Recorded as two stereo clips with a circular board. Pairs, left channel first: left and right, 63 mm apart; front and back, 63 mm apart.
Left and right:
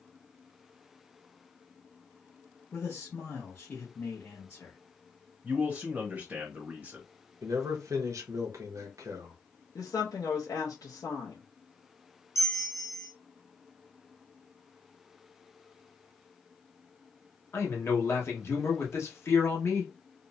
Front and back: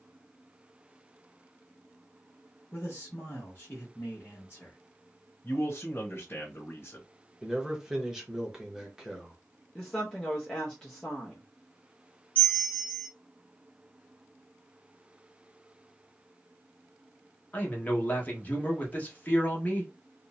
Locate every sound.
2.7 s a man speaking: 45° left, 0.8 m
5.4 s a man speaking: 35° right, 0.9 m
7.4 s a man speaking: 100° right, 0.9 m
9.8 s a woman speaking: 80° left, 0.7 m
12.3 s a bell: 65° left, 1.3 m
17.5 s a man speaking: 55° left, 1.0 m